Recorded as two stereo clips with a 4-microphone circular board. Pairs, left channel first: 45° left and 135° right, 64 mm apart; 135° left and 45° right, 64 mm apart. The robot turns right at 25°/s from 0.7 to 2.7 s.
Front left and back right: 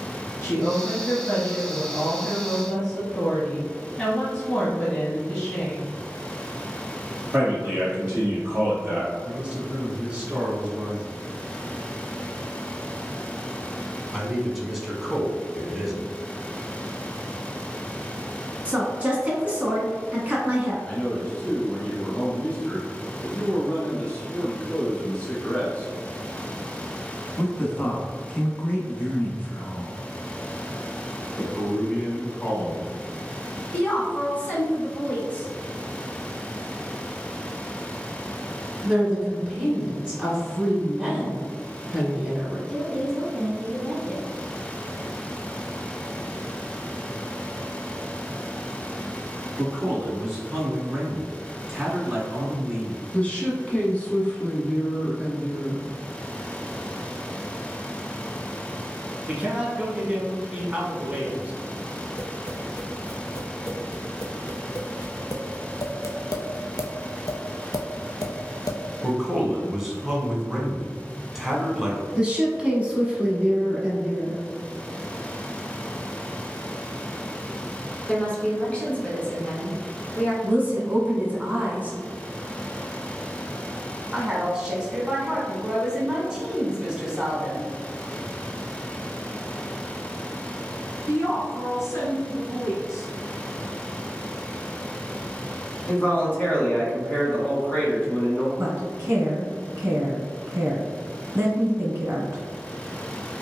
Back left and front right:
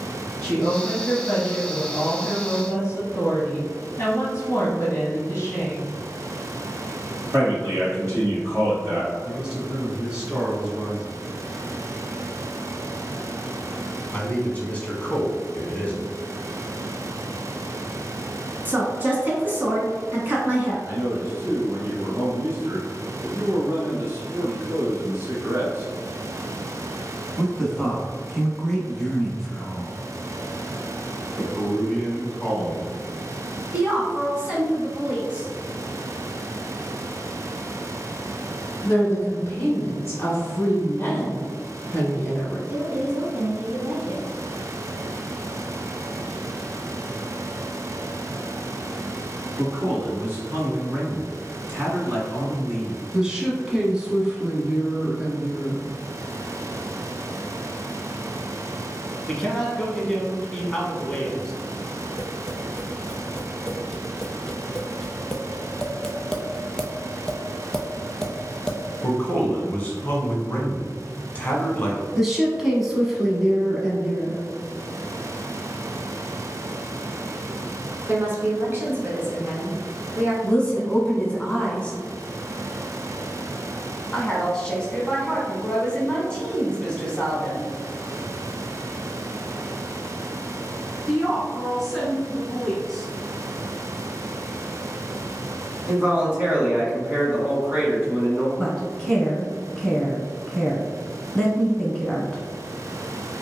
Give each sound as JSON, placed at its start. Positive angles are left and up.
{"t": 0.4, "sound": "a woman speaking", "azimuth_deg": 60, "distance_m": 1.5}
{"t": 7.3, "sound": "a man speaking", "azimuth_deg": -80, "distance_m": 1.8}
{"t": 9.2, "sound": "a man speaking", "azimuth_deg": -95, "distance_m": 1.5}
{"t": 14.1, "sound": "a man speaking", "azimuth_deg": 145, "distance_m": 1.2}
{"t": 18.6, "sound": "a woman speaking", "azimuth_deg": -80, "distance_m": 1.3}
{"t": 20.9, "sound": "a man speaking", "azimuth_deg": -15, "distance_m": 1.5}
{"t": 27.4, "sound": "a man speaking", "azimuth_deg": 60, "distance_m": 1.1}
{"t": 31.4, "sound": "a man speaking", "azimuth_deg": 65, "distance_m": 1.3}
{"t": 33.7, "sound": "a woman speaking", "azimuth_deg": 10, "distance_m": 1.3}
{"t": 38.8, "sound": "a woman speaking", "azimuth_deg": 130, "distance_m": 1.2}
{"t": 42.7, "sound": "a woman speaking", "azimuth_deg": -40, "distance_m": 1.3}
{"t": 49.6, "sound": "a man speaking", "azimuth_deg": -65, "distance_m": 1.9}
{"t": 53.1, "sound": "a woman speaking", "azimuth_deg": 15, "distance_m": 1.1}
{"t": 59.3, "sound": "a man speaking", "azimuth_deg": -160, "distance_m": 1.1}
{"t": 62.2, "sound": "tapping", "azimuth_deg": 55, "distance_m": 0.8}
{"t": 69.0, "sound": "a man speaking", "azimuth_deg": 150, "distance_m": 1.1}
{"t": 72.2, "sound": "a woman speaking", "azimuth_deg": -115, "distance_m": 1.0}
{"t": 78.1, "sound": "a woman speaking", "azimuth_deg": -15, "distance_m": 1.3}
{"t": 80.4, "sound": "a woman speaking", "azimuth_deg": -170, "distance_m": 1.2}
{"t": 84.1, "sound": "a woman speaking", "azimuth_deg": 180, "distance_m": 1.2}
{"t": 91.1, "sound": "a woman speaking", "azimuth_deg": 50, "distance_m": 1.5}
{"t": 95.9, "sound": "a man speaking", "azimuth_deg": 0, "distance_m": 1.5}
{"t": 98.6, "sound": "a woman speaking", "azimuth_deg": -140, "distance_m": 1.6}